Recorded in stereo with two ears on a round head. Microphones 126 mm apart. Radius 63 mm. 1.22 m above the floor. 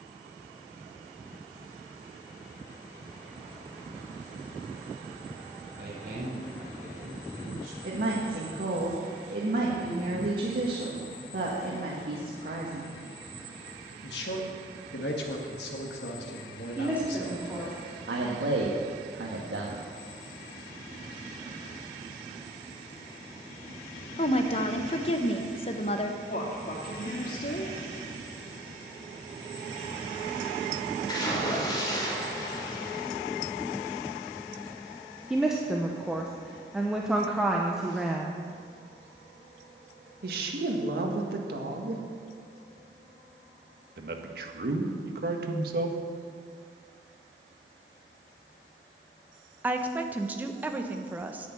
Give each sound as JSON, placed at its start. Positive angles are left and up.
{"t": 5.8, "sound": "a man speaking", "side_deg": -65, "distance_m": 4.0}
{"t": 7.8, "sound": "a woman speaking", "side_deg": -70, "distance_m": 1.9}
{"t": 14.0, "sound": "a man speaking", "side_deg": 85, "distance_m": 1.5}
{"t": 16.8, "sound": "a woman speaking", "side_deg": -10, "distance_m": 2.5}
{"t": 18.1, "sound": "a man speaking", "side_deg": -80, "distance_m": 1.5}
{"t": 24.2, "sound": "a woman speaking", "side_deg": 40, "distance_m": 0.9}
{"t": 26.2, "sound": "a woman speaking", "side_deg": 65, "distance_m": 3.0}
{"t": 31.1, "sound": "a splash", "side_deg": 30, "distance_m": 2.5}
{"t": 35.3, "sound": "a woman speaking", "side_deg": -5, "distance_m": 0.8}
{"t": 40.2, "sound": "a woman speaking", "side_deg": -75, "distance_m": 2.0}
{"t": 44.0, "sound": "a man speaking", "side_deg": -65, "distance_m": 1.5}
{"t": 49.6, "sound": "a woman speaking", "side_deg": -10, "distance_m": 1.0}